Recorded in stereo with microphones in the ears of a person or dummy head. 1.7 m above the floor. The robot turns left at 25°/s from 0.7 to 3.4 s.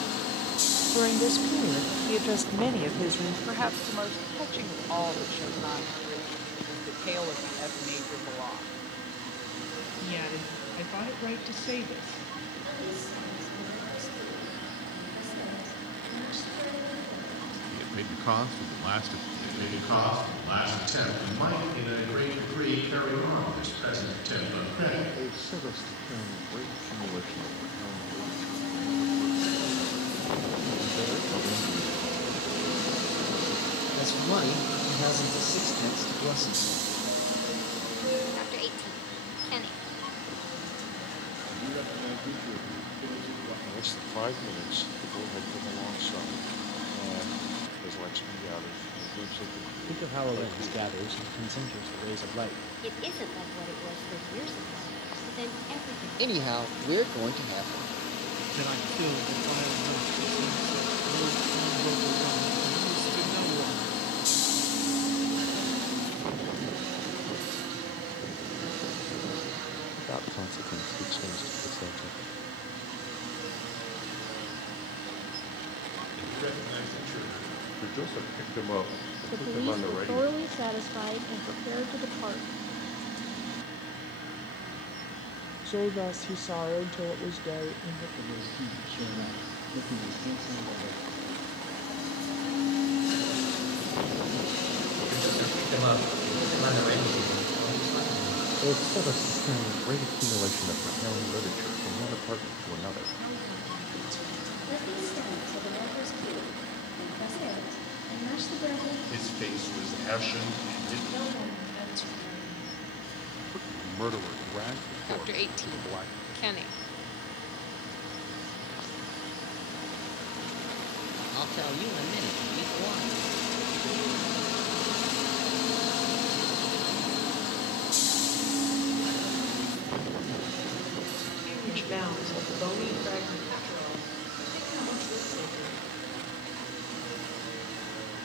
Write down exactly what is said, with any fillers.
During this period, he addressed many of his readers. Perhaps the most touching of all that Chopin created was the tale of the F major Ballade. He added, I thought it right to say this. It paid the cost of the last paid the cost of the last attempt and might, in a great degree, carry on this present attempt on credit. A service to him great humility for him. As for money, he hasn't a sixpence to bless himself. Chapter eighteen. Kenny. You recognize me for less than five minutes to go ahead and come alongside. And his election gathers. Think of how a lens gathers and concenters the rays of light. It isn't like what it was thirty years ago. But then everything. Anyhow, we're going to have one. Then I killed the wild without consequence, he changed the subject. Did you recognize the church? So Joseph picked him up and the put him on the radio. The police were thoroughly satisfied and prepared to depart. So thus he sorrowed till it was day, and looked at his feet showing up, looking as handsome as ever. Joseph picked him up, put him on the radio. It set us to turn a great accumulation of profound literature from one apartment to another. Let these stones of an author's cube, and press it, and mash the gravel. His face was ashen, and it no one answered. Murderer dragged the corpse. Chapter eighteen. Black. Kenny. I'll tell you in a minute. Be quiet. Huge mounds of bony fragment petrol. Think how much this taken.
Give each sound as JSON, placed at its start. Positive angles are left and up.
{"t": 0.9, "sound": "a woman speaking", "azimuth_deg": 40, "distance_m": 1.0}
{"t": 3.5, "sound": "a woman speaking", "side_deg": -10, "distance_m": 1.1}
{"t": 10.0, "sound": "a woman speaking", "side_deg": 35, "distance_m": 3.0}
{"t": 12.6, "sound": "a woman speaking", "side_deg": -65, "distance_m": 9.0}
{"t": 17.7, "sound": "a man speaking", "side_deg": -65, "distance_m": 0.6}
{"t": 19.4, "sound": "a man speaking", "side_deg": -85, "distance_m": 9.5}
{"t": 25.1, "sound": "a man speaking", "side_deg": -5, "distance_m": 1.9}
{"t": 34.0, "sound": "a man speaking", "side_deg": 70, "distance_m": 2.5}
{"t": 37.0, "sound": "a chime", "side_deg": -55, "distance_m": 7.5}
{"t": 38.4, "sound": "a woman speaking", "side_deg": 60, "distance_m": 1.3}
{"t": 41.5, "sound": "a man speaking", "side_deg": -50, "distance_m": 3.5}
{"t": 43.6, "sound": "a man speaking", "side_deg": 20, "distance_m": 1.5}
{"t": 49.9, "sound": "a man speaking", "side_deg": -30, "distance_m": 0.9}
{"t": 52.8, "sound": "a woman speaking", "side_deg": 0, "distance_m": 2.5}
{"t": 56.2, "sound": "a man speaking", "side_deg": -25, "distance_m": 0.5}
{"t": 58.6, "sound": "a man speaking", "side_deg": -50, "distance_m": 0.8}
{"t": 70.0, "sound": "a man speaking", "side_deg": 25, "distance_m": 0.5}
{"t": 76.2, "sound": "a man speaking", "side_deg": -65, "distance_m": 6.5}
{"t": 77.8, "sound": "a man speaking", "side_deg": 20, "distance_m": 1.7}
{"t": 79.3, "sound": "a woman speaking", "side_deg": -15, "distance_m": 0.6}
{"t": 85.7, "sound": "a woman speaking", "side_deg": 5, "distance_m": 0.5}
{"t": 88.2, "sound": "a man speaking", "side_deg": -50, "distance_m": 2.5}
{"t": 95.1, "sound": "a man speaking", "side_deg": -65, "distance_m": 7.5}
{"t": 98.6, "sound": "a man speaking", "side_deg": -5, "distance_m": 1.3}
{"t": 103.2, "sound": "a woman speaking", "side_deg": -70, "distance_m": 3.5}
{"t": 104.7, "sound": "a woman speaking", "side_deg": 40, "distance_m": 5.0}
{"t": 109.1, "sound": "a man speaking", "side_deg": 5, "distance_m": 5.0}
{"t": 111.1, "sound": "a woman speaking", "side_deg": 35, "distance_m": 8.5}
{"t": 113.5, "sound": "a man speaking", "side_deg": -15, "distance_m": 0.8}
{"t": 115.1, "sound": "a woman speaking", "side_deg": 65, "distance_m": 0.8}
{"t": 121.3, "sound": "a man speaking", "side_deg": 50, "distance_m": 0.9}
{"t": 131.4, "sound": "a woman speaking", "side_deg": 0, "distance_m": 6.0}
{"t": 133.5, "sound": "a woman speaking", "side_deg": -50, "distance_m": 7.0}